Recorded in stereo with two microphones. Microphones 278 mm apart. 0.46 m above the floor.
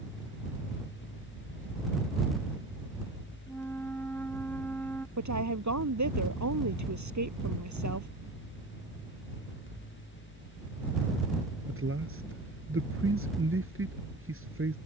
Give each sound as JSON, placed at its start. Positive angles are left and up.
{"t": 3.5, "sound": "a flute", "side_deg": 5}
{"t": 5.2, "sound": "a woman speaking", "side_deg": -85}
{"t": 11.7, "sound": "a man speaking", "side_deg": -50}